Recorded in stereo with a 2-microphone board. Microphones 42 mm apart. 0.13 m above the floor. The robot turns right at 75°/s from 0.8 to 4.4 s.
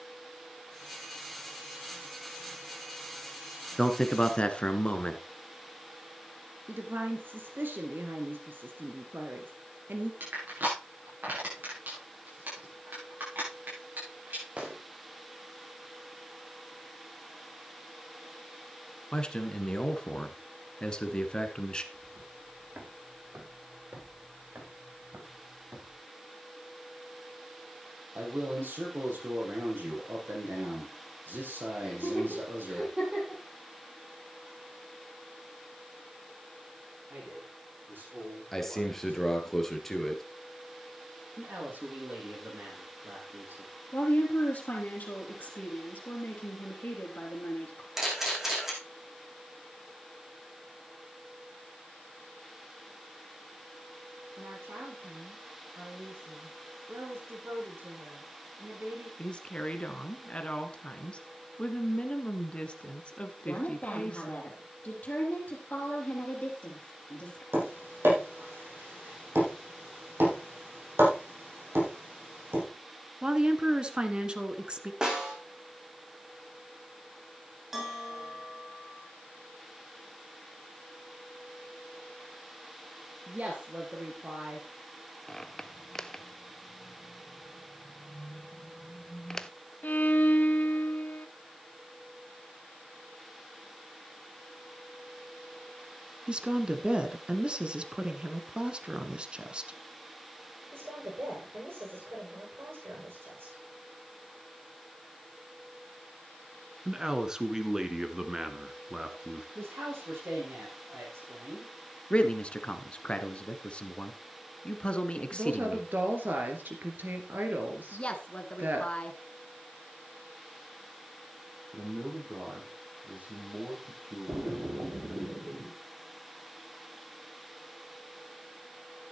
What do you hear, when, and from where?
3.8 s a man speaking: 5° left, 1.2 m; by 5.2 s 50° left, 1.2 m
6.7 s a woman speaking: 55° right (ahead or behind), 1.8 m
10.2 s crushing: 50° right (ahead or behind), 8.5 m
14.6 s a gunshot: 30° right (ahead or behind), 4 m
19.1 s a man speaking: 20° left (ahead or behind), 1.4 m
21.9 s footsteps: 60° right (ahead or behind), 5 m
28.1 s a man speaking: 65° right (ahead or behind), 5 m
31.8 s laughter: 20° right (ahead or behind), 4 m
37.1 s a man speaking: 55° right (ahead or behind), 9.5 m
38.5 s a man speaking: 10° left (ahead or behind), 2.5 m
41.4 s a man speaking: 55° right (ahead or behind), 5 m
43.9 s a woman speaking: 45° left (ahead or behind), 3.5 m
48.0 s a camera shutter: 10° right (ahead or behind), 6 m
54.4 s a woman speaking: 80° right, 8 m
59.2 s a woman speaking: 30° left (ahead or behind), 1.2 m
63.5 s a woman speaking: 30° left (ahead or behind), 4.5 m
67.5 s tapping: 75° right (ahead or behind), 5.5 m
73.2 s a woman speaking: 20° right (ahead or behind), 1.2 m
75.0 s a snare drum: 15° right (ahead or behind), 3 m
77.7 s a bell: 10° right (ahead or behind), 2.5 m
83.3 s a woman speaking: 40° right (ahead or behind), 1.9 m
85.3 s a squeak: 15° left (ahead or behind), 0.6 m
89.8 s a violin: 50° left (ahead or behind), 0.6 m
96.3 s a woman speaking: 25° right (ahead or behind), 1.1 m
100.7 s a woman speaking: 70° right (ahead or behind), 8.5 m
106.8 s a man speaking: 15° right (ahead or behind), 1.2 m
109.5 s a man speaking: 80° right, 7.5 m
112.1 s a man speaking: 30° left (ahead or behind), 1.1 m
115.3 s a woman speaking: 55° right (ahead or behind), 2.5 m
117.9 s a woman speaking: 30° left (ahead or behind), 1.2 m
121.7 s a man speaking: 40° right (ahead or behind), 6.5 m
124.3 s a splash: 75° right (ahead or behind), 3.5 m